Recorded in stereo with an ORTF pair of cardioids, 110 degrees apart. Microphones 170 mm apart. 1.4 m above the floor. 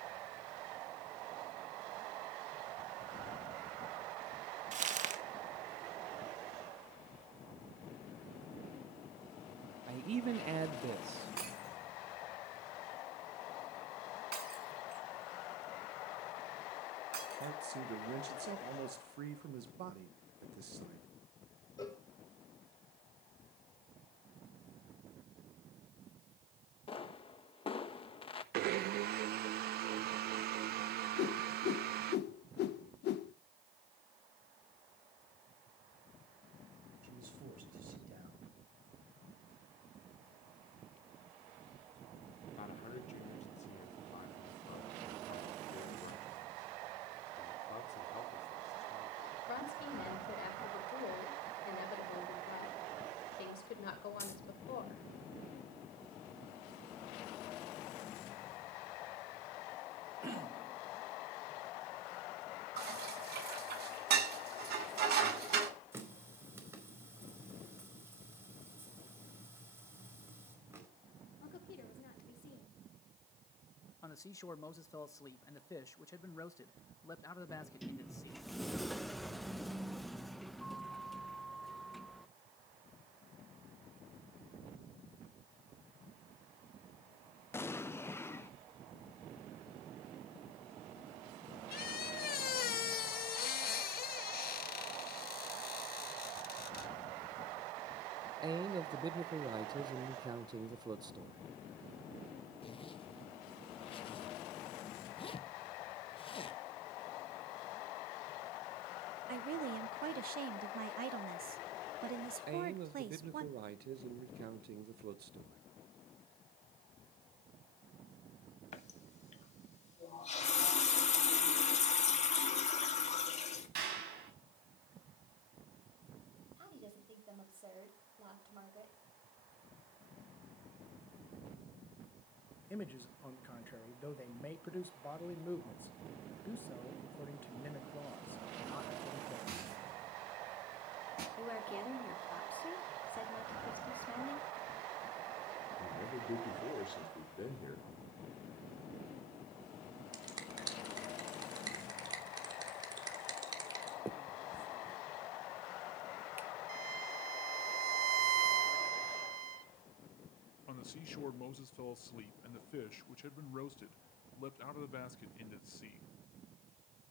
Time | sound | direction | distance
4.7 | crumpling | 45° right | 1.7 m
9.9 | a man speaking | 40° right | 0.9 m
11.4 | breaking glass | 65° right | 5 m
17.4 | a man speaking | 65° right | 1.5 m
21.8 | a cowbell | 20° left | 1.6 m
26.9 | a pop | 30° left | 1.2 m
28.5 | a blender | 65° right | 0.7 m
31.2 | a whoosh | 70° left | 1.1 m
37.0 | a man speaking | 50° right | 6.5 m
42.6 | a man speaking | 40° left | 3.5 m
49.5 | a woman speaking | 60° left | 5.5 m
54.2 | a dropped coin | 15° left | 2.5 m
60.2 | throat clearing | 20° right | 5 m
62.8 | dishes clattering | 65° right | 9.5 m
65.9 | a running tap | 15° right | 4 m
71.4 | a woman speaking | 55° left | 4.5 m
74.0 | a man speaking | 15° left | 1.2 m
77.5 | a sliding door | straight ahead | 0.9 m
87.5 | an explosion | 15° left | 0.7 m
91.7 | a squeak | 60° left | 1.5 m
98.4 | a man speaking | 25° right | 1.3 m
102.6 | a zipper | 30° left | 1.0 m
109.3 | a woman speaking | 55° right | 1.3 m
112.5 | a man speaking | 65° right | 1.4 m
118.7 | a running tap | 40° left | 1.9 m
123.8 | a clap | 65° right | 7 m
126.6 | a woman speaking | 30° right | 7 m
132.7 | a man speaking | 10° left | 1.7 m
139.5 | a rattle | 60° right | 9.5 m
141.4 | a woman speaking | 10° left | 3.5 m
145.8 | a man speaking | 25° left | 3.5 m
150.1 | a finger snap | 25° right | 3 m
154.1 | a finger snap | 15° right | 0.8 m
156.7 | a violin | 55° right | 3 m
160.7 | a man speaking | 55° left | 1.0 m